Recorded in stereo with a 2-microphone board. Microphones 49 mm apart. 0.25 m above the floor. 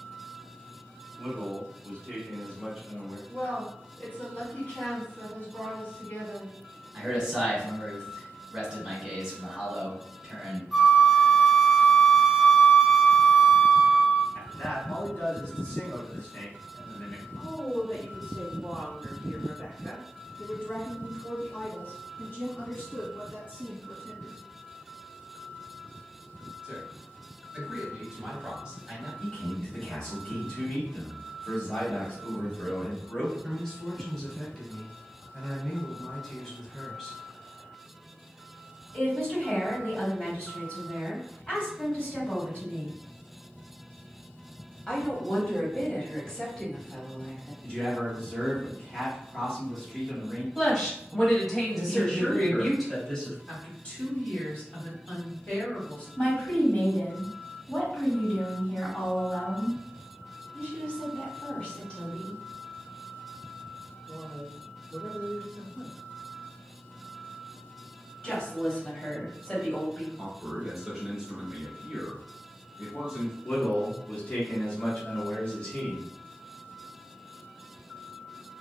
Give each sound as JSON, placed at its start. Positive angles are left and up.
{"t": 1.2, "sound": "a man speaking", "side_deg": 25, "distance_m": 1.8}
{"t": 3.3, "sound": "a woman speaking", "side_deg": 40, "distance_m": 1.8}
{"t": 6.9, "sound": "a man speaking", "side_deg": -15, "distance_m": 1.5}
{"t": 10.7, "sound": "a flute", "side_deg": 0, "distance_m": 0.8}
{"t": 14.3, "sound": "a man speaking", "side_deg": 30, "distance_m": 1.9}
{"t": 17.4, "sound": "a woman speaking", "side_deg": 45, "distance_m": 1.7}
{"t": 20.4, "sound": "a woman speaking", "side_deg": 30, "distance_m": 1.6}
{"t": 26.6, "sound": "a man speaking", "side_deg": -20, "distance_m": 1.3}
{"t": 29.2, "sound": "a man speaking", "side_deg": 15, "distance_m": 1.3}
{"t": 33.4, "sound": "a man speaking", "side_deg": 5, "distance_m": 1.3}
{"t": 38.9, "sound": "a woman speaking", "side_deg": 35, "distance_m": 1.8}
{"t": 44.9, "sound": "a woman speaking", "side_deg": 15, "distance_m": 1.0}
{"t": 47.6, "sound": "a man speaking", "side_deg": 20, "distance_m": 1.4}
{"t": 50.5, "sound": "a woman speaking", "side_deg": 5, "distance_m": 1.2}
{"t": 51.9, "sound": "a woman speaking", "side_deg": 10, "distance_m": 1.2}
{"t": 53.5, "sound": "a woman speaking", "side_deg": 30, "distance_m": 1.4}
{"t": 56.2, "sound": "a woman speaking", "side_deg": 35, "distance_m": 1.5}
{"t": 60.5, "sound": "a woman speaking", "side_deg": 25, "distance_m": 1.6}
{"t": 64.1, "sound": "a man speaking", "side_deg": 35, "distance_m": 1.1}
{"t": 68.2, "sound": "a woman speaking", "side_deg": 20, "distance_m": 1.3}
{"t": 70.2, "sound": "a man speaking", "side_deg": -15, "distance_m": 0.9}
{"t": 73.4, "sound": "a man speaking", "side_deg": 25, "distance_m": 1.5}